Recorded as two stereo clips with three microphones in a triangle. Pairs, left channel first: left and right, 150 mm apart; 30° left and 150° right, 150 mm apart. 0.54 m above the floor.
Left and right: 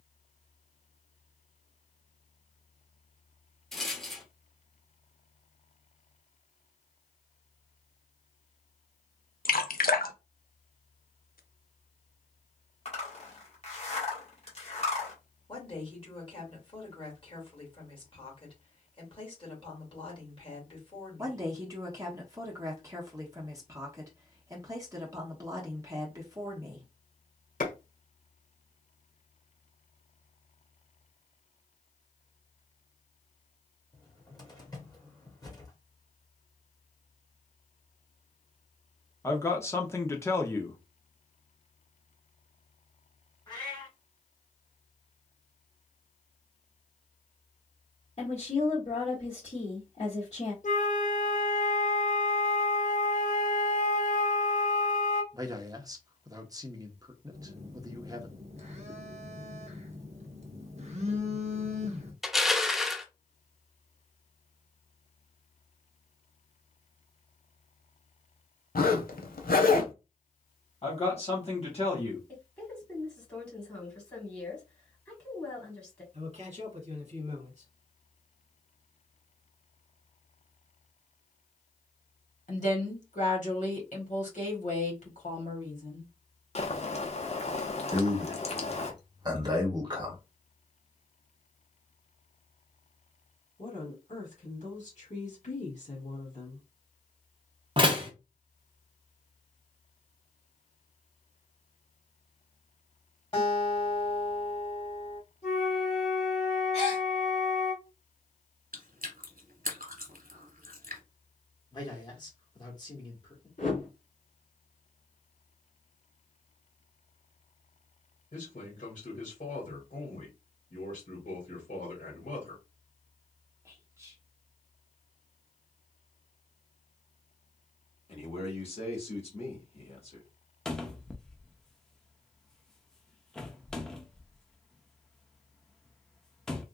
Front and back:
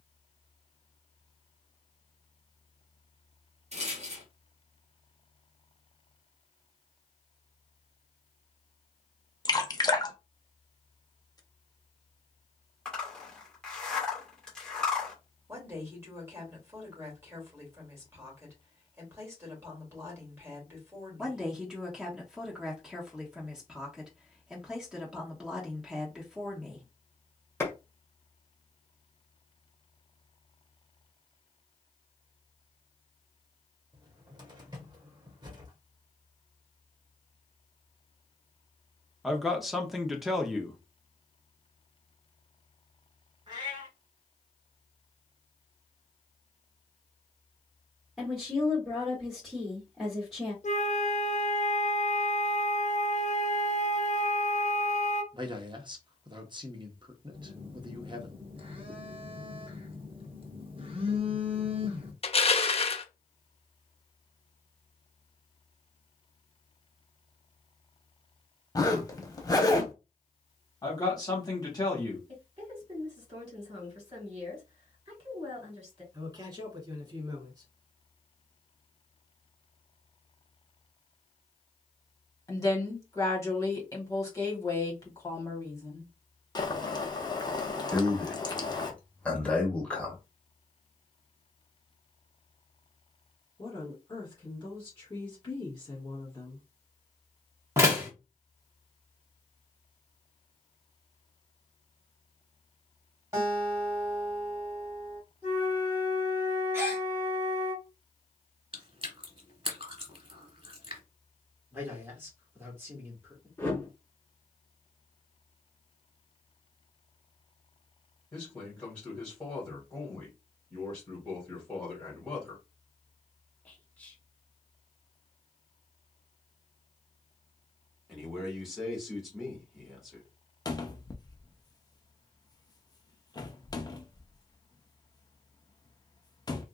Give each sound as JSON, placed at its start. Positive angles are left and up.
{"t": 3.7, "sound": "a rattle", "azimuth_deg": 180, "distance_m": 0.8}
{"t": 9.4, "sound": "dripping", "azimuth_deg": 90, "distance_m": 0.6}
{"t": 12.8, "sound": "a zipper", "azimuth_deg": 110, "distance_m": 1.6}
{"t": 15.5, "sound": "a woman speaking", "azimuth_deg": 140, "distance_m": 2.5}
{"t": 21.2, "sound": "a woman speaking", "azimuth_deg": -70, "distance_m": 0.9}
{"t": 27.6, "sound": "a clap", "azimuth_deg": 100, "distance_m": 1.4}
{"t": 33.9, "sound": "a cupboard door", "azimuth_deg": 150, "distance_m": 1.6}
{"t": 39.2, "sound": "a man speaking", "azimuth_deg": 125, "distance_m": 0.8}
{"t": 43.5, "sound": "a cat meowing", "azimuth_deg": 150, "distance_m": 1.8}
{"t": 48.2, "sound": "a woman speaking", "azimuth_deg": 120, "distance_m": 1.9}
{"t": 50.6, "sound": "a flute", "azimuth_deg": 65, "distance_m": 0.5}
{"t": 55.3, "sound": "a man speaking", "azimuth_deg": -130, "distance_m": 0.7}
{"t": 57.3, "sound": "a phone buzzing", "azimuth_deg": -110, "distance_m": 0.9}
{"t": 62.2, "sound": "crushing", "azimuth_deg": 0, "distance_m": 0.5}
{"t": 68.8, "sound": "a zipper", "azimuth_deg": 95, "distance_m": 0.7}
{"t": 70.8, "sound": "a man speaking", "azimuth_deg": 80, "distance_m": 1.5}
{"t": 72.3, "sound": "a woman speaking", "azimuth_deg": 160, "distance_m": 1.9}
{"t": 76.1, "sound": "a man speaking", "azimuth_deg": -100, "distance_m": 1.6}
{"t": 82.5, "sound": "a woman speaking", "azimuth_deg": 95, "distance_m": 1.7}
{"t": 86.5, "sound": "boiling", "azimuth_deg": 80, "distance_m": 0.7}
{"t": 87.9, "sound": "a man speaking", "azimuth_deg": -45, "distance_m": 1.1}
{"t": 93.6, "sound": "a woman speaking", "azimuth_deg": 90, "distance_m": 1.9}
{"t": 97.8, "sound": "a door slam", "azimuth_deg": -90, "distance_m": 0.9}
{"t": 103.3, "sound": "a guitar", "azimuth_deg": 140, "distance_m": 2.5}
{"t": 105.4, "sound": "a flute", "azimuth_deg": 130, "distance_m": 2.0}
{"t": 106.7, "sound": "a gasp", "azimuth_deg": 135, "distance_m": 1.1}
{"t": 108.7, "sound": "chewing", "azimuth_deg": -100, "distance_m": 1.1}
{"t": 111.7, "sound": "a man speaking", "azimuth_deg": 140, "distance_m": 1.7}
{"t": 113.6, "sound": "a whoosh", "azimuth_deg": 105, "distance_m": 2.5}
{"t": 118.3, "sound": "a man speaking", "azimuth_deg": 105, "distance_m": 2.0}
{"t": 123.7, "sound": "whispering", "azimuth_deg": -40, "distance_m": 1.1}
{"t": 128.1, "sound": "a man speaking", "azimuth_deg": 125, "distance_m": 1.8}
{"t": 130.7, "sound": "a cupboard door", "azimuth_deg": 10, "distance_m": 0.6}